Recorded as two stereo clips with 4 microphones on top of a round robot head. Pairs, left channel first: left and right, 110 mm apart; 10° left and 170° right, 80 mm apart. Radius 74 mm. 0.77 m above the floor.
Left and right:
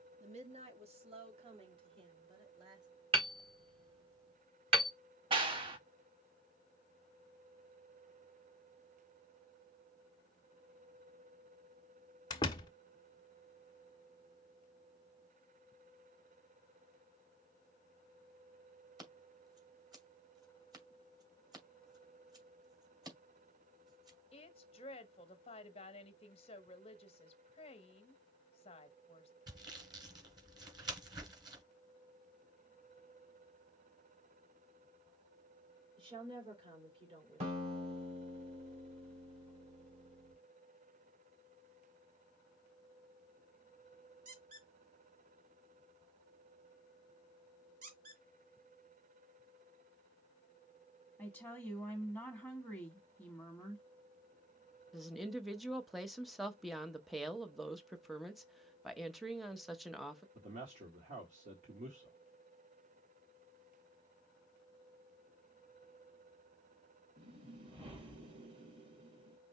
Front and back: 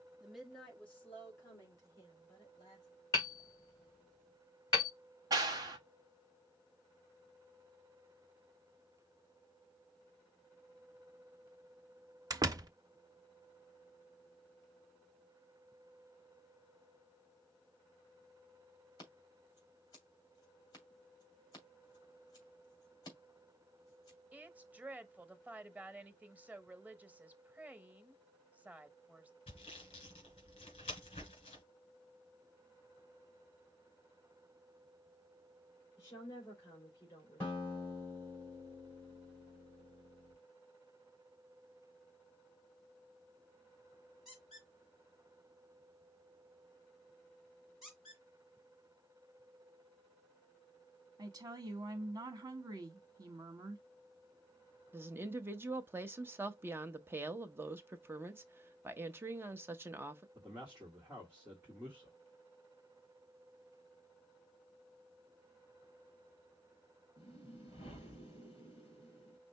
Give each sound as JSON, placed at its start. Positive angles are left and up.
{"t": 0.2, "sound": "a woman speaking", "azimuth_deg": -90, "distance_m": 1.4}
{"t": 3.1, "sound": "hammering", "azimuth_deg": -55, "distance_m": 2.0}
{"t": 5.3, "sound": "a clap", "azimuth_deg": -130, "distance_m": 1.5}
{"t": 12.3, "sound": "a door slam", "azimuth_deg": 145, "distance_m": 0.9}
{"t": 19.0, "sound": "scissors", "azimuth_deg": -40, "distance_m": 2.5}
{"t": 24.3, "sound": "a woman speaking", "azimuth_deg": 120, "distance_m": 1.1}
{"t": 29.5, "sound": "sawing", "azimuth_deg": -40, "distance_m": 2.5}
{"t": 36.0, "sound": "a woman speaking", "azimuth_deg": -55, "distance_m": 2.5}
{"t": 37.4, "sound": "a guitar", "azimuth_deg": -70, "distance_m": 3.5}
{"t": 44.2, "sound": "a squeak", "azimuth_deg": -85, "distance_m": 2.0}
{"t": 51.2, "sound": "a woman speaking", "azimuth_deg": 165, "distance_m": 1.4}
{"t": 54.9, "sound": "a woman speaking", "azimuth_deg": 180, "distance_m": 0.9}
{"t": 60.4, "sound": "a man speaking", "azimuth_deg": -95, "distance_m": 1.8}
{"t": 67.2, "sound": "a whoosh", "azimuth_deg": -45, "distance_m": 3.5}